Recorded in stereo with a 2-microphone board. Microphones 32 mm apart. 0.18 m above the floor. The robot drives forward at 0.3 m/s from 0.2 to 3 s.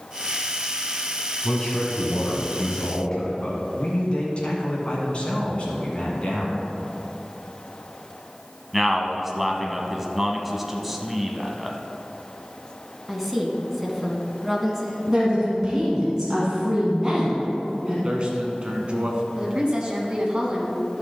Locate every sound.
1.4 s a man speaking: 20° left (ahead or behind), 1.5 m
3.4 s a man speaking: 45° left (ahead or behind), 2 m
8.7 s a man speaking: 5° right (ahead or behind), 1.1 m
13.1 s a woman speaking: centre (ahead or behind), 1.6 m
15.1 s a woman speaking: 15° right (ahead or behind), 1.6 m
18.0 s a man speaking: 40° right (ahead or behind), 1.6 m
19.4 s a woman speaking: 35° right (ahead or behind), 1.2 m